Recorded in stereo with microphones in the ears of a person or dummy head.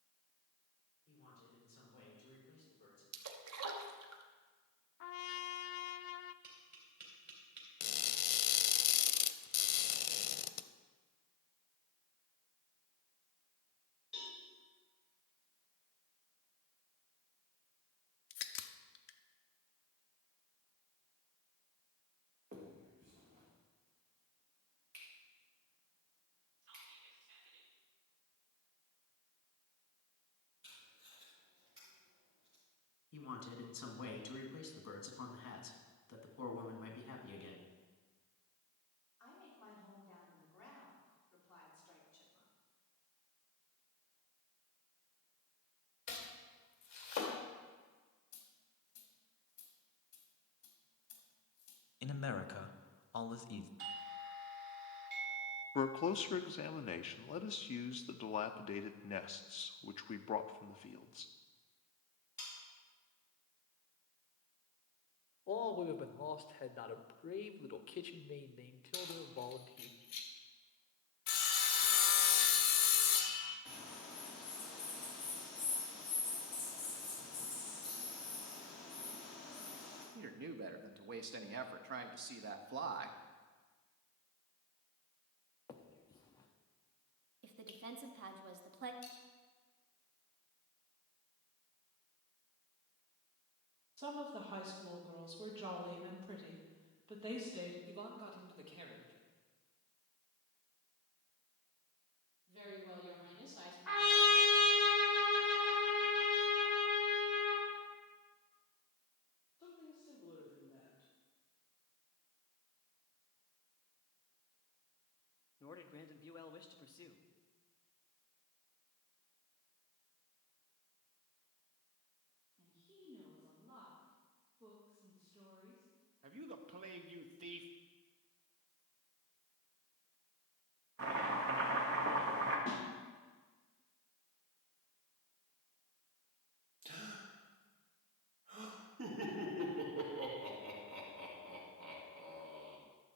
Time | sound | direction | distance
1.1 | a man speaking | 35° left (ahead or behind) | 4.5 m
3.1 | a splash | 80° right | 1.1 m
5.0 | a trumpet | 60° left (ahead or behind) | 0.5 m
6.4 | tapping | 55° right (ahead or behind) | 2.5 m
7.8 | crushing | 55° left (ahead or behind) | 0.5 m
14.1 | a cowbell | 5° right (ahead or behind) | 4.5 m
18.3 | a crack | 60° left (ahead or behind) | 0.5 m
22.5 | a finger snap | 45° right (ahead or behind) | 2.0 m
26.6 | whispering | 65° right (ahead or behind) | 2.0 m
30.6 | tape being pulled | 35° right (ahead or behind) | 5 m
33.1 | a man speaking | 60° left (ahead or behind) | 1.9 m
39.2 | a woman speaking | 10° left (ahead or behind) | 4.5 m
46.1 | chopping | 35° left (ahead or behind) | 2.0 m
48.3 | a dropped coin | 50° left (ahead or behind) | 2 m
52.0 | a man speaking | 80° left | 0.8 m
53.8 | a doorbell | 55° right (ahead or behind) | 1.0 m
55.8 | a man speaking | 35° left (ahead or behind) | 0.6 m
62.4 | sawing | 15° left (ahead or behind) | 3.5 m
65.5 | a man speaking | 40° left (ahead or behind) | 0.6 m
68.9 | keys jangling | 40° left (ahead or behind) | 1.2 m
71.3 | sawing | 45° left (ahead or behind) | 1.1 m
73.7 | a bird | 5° right (ahead or behind) | 2.5 m
80.2 | a man speaking | 50° right (ahead or behind) | 0.5 m
85.7 | a finger snap | 20° left (ahead or behind) | 0.9 m
87.4 | a woman speaking | 55° right (ahead or behind) | 0.8 m
89.0 | a dropped coin | 45° left (ahead or behind) | 3 m
94.0 | a woman speaking | 30° right (ahead or behind) | 1.8 m
97.9 | a man speaking | 40° right (ahead or behind) | 1.5 m
102.5 | a woman speaking | 40° right (ahead or behind) | 3.5 m
103.9 | a trumpet | 5° right (ahead or behind) | 4.5 m
109.6 | a woman speaking | 20° left (ahead or behind) | 2.5 m
115.6 | a man speaking | 20° left (ahead or behind) | 0.8 m
122.6 | a woman speaking | 30° right (ahead or behind) | 2 m
126.2 | a man speaking | 40° right (ahead or behind) | 0.7 m
131.0 | chopping | 60° right (ahead or behind) | 1.4 m
132.7 | a snare drum | 35° left (ahead or behind) | 2 m
136.8 | a gasp | 40° right (ahead or behind) | 1.2 m
139.0 | laughter | 80° right | 2 m